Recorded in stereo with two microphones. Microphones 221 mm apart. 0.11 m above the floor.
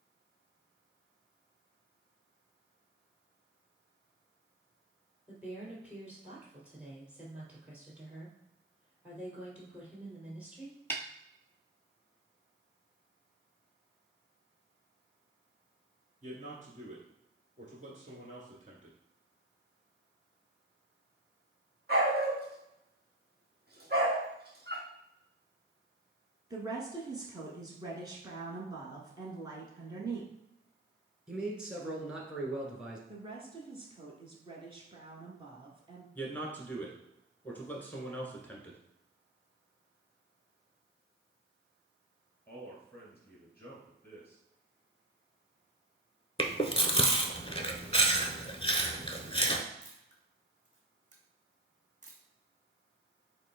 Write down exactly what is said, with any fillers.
"The Baron appears thoughtful today," said Monte Cristo to her. "Are they going to put him in the ministry?" Yet not to do it, or to let someone else attempt it. The rest of his coat is reddish-brown above and light underneath. He made several not very well devised. The rest of his coat is reddish-brown above and... Yet not to do it, or to let someone else attempt it. All our friends gave a jump at this.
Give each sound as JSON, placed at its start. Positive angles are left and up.
{"t": 5.3, "sound": "a woman speaking", "side_deg": -5, "distance_m": 2.0}
{"t": 10.9, "sound": "a snare drum", "side_deg": 10, "distance_m": 0.6}
{"t": 16.2, "sound": "a man speaking", "side_deg": -35, "distance_m": 1.6}
{"t": 21.9, "sound": "a dog barking", "side_deg": -45, "distance_m": 1.4}
{"t": 26.5, "sound": "a woman speaking", "side_deg": -20, "distance_m": 1.1}
{"t": 31.3, "sound": "a man speaking", "side_deg": -5, "distance_m": 1.2}
{"t": 33.1, "sound": "a woman speaking", "side_deg": -25, "distance_m": 1.3}
{"t": 36.1, "sound": "a man speaking", "side_deg": 10, "distance_m": 1.2}
{"t": 42.5, "sound": "a man speaking", "side_deg": 10, "distance_m": 1.7}
{"t": 46.4, "sound": "chewing", "side_deg": 25, "distance_m": 0.6}
{"t": 49.8, "sound": "a camera shutter", "side_deg": -35, "distance_m": 1.6}